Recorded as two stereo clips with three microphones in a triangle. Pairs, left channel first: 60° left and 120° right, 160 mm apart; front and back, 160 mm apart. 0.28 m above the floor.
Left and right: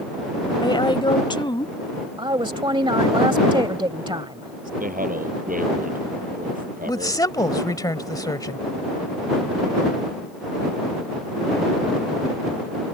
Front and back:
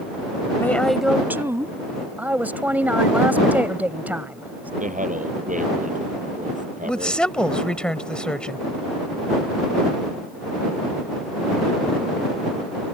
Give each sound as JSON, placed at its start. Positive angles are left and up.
{"t": 0.6, "sound": "a woman speaking", "azimuth_deg": 60}
{"t": 2.2, "sound": "a woman speaking", "azimuth_deg": -110}
{"t": 4.8, "sound": "a man speaking", "azimuth_deg": -145}
{"t": 6.8, "sound": "a woman speaking", "azimuth_deg": 75}